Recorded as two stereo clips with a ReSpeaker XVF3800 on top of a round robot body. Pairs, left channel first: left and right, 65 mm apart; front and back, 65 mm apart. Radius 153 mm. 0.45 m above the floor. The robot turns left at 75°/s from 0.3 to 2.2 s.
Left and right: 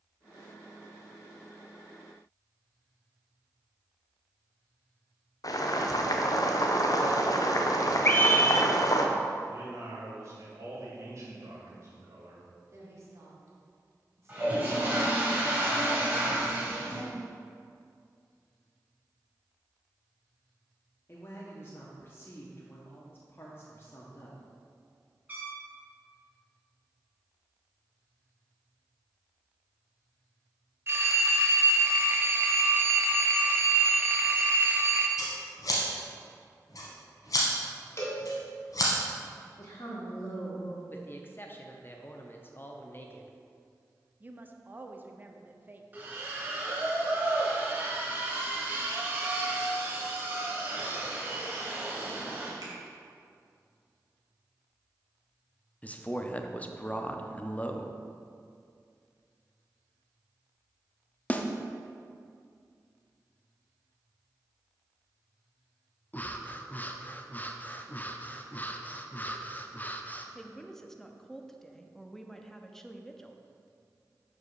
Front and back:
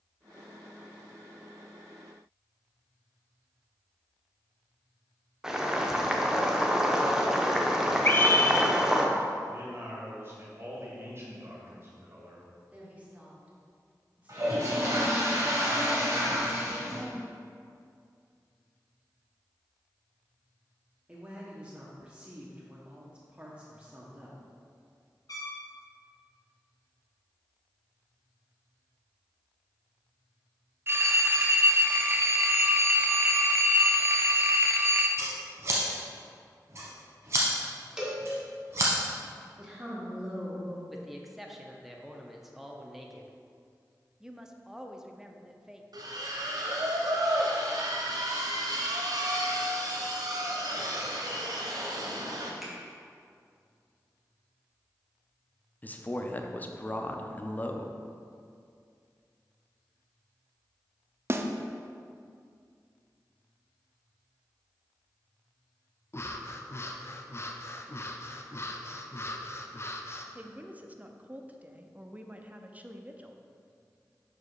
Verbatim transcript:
A wagon is not perceived when all its parts are summed up. It hung low. With the exception of their ornaments, all were naked. You must always remember their fate. His forehead was broad and low. Thank goodness it's not cold today, or we might have a chilly vigil.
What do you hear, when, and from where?
5.4 s boiling: 100° left, 0.8 m
8.1 s a scream: 45° left, 1.0 m
9.5 s a man speaking: 130° right, 2.5 m
12.7 s a woman speaking: 115° right, 2 m
14.3 s a toilet flushing: 150° right, 2.5 m
21.1 s a man speaking: 120° left, 1.1 m
25.3 s a trumpet: 30° right, 1.6 m
30.9 s a phone ringing: 135° right, 0.8 m
35.2 s scissors: 130° left, 0.7 m
38.0 s a cowbell: 110° left, 1.9 m
39.6 s a woman speaking: 110° left, 1.6 m
40.9 s a man speaking: 95° left, 0.8 m
44.2 s a woman speaking: 105° right, 0.8 m
45.9 s a splash: 155° right, 0.8 m
52.6 s a finger snap: 90° right, 2 m
55.8 s a man speaking: 40° left, 0.8 m
61.3 s a snare drum: 145° left, 0.7 m
66.1 s breathing: 35° left, 0.7 m
70.3 s a woman speaking: 160° left, 0.7 m